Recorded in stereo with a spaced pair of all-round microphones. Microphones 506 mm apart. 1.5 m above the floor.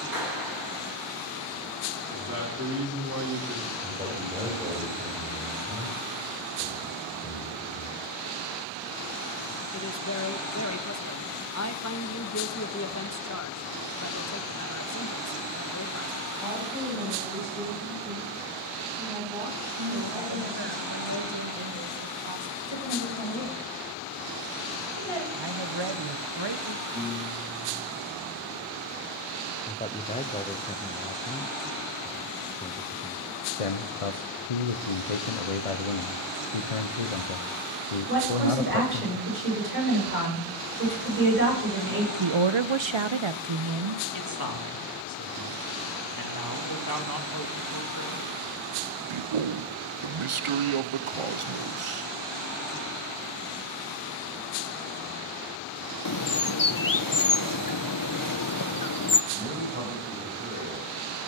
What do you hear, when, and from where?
0.1 s a clap: centre (ahead or behind), 9.5 m
2.1 s a man speaking: 25° right (ahead or behind), 4.5 m
3.8 s a man speaking: 10° right (ahead or behind), 6.5 m
9.7 s a woman speaking: 30° left (ahead or behind), 1.2 m
16.4 s a woman speaking: 10° right (ahead or behind), 10 m
19.8 s a woman speaking: 45° right (ahead or behind), 2 m
22.7 s a woman speaking: 55° left (ahead or behind), 3.5 m
25.3 s a man speaking: 50° right (ahead or behind), 1.1 m
26.9 s a piano: 30° right (ahead or behind), 2.5 m
29.7 s a man speaking: 15° left (ahead or behind), 0.8 m
33.6 s a man speaking: 90° left, 0.9 m
38.1 s a woman speaking: 20° right (ahead or behind), 8.5 m
42.2 s a woman speaking: 60° right (ahead or behind), 0.7 m
44.1 s a man speaking: 40° left (ahead or behind), 2.5 m
49.1 s a man speaking: 70° right (ahead or behind), 0.6 m
56.0 s a bird: 40° left (ahead or behind), 0.6 m
59.3 s a man speaking: 20° right (ahead or behind), 8 m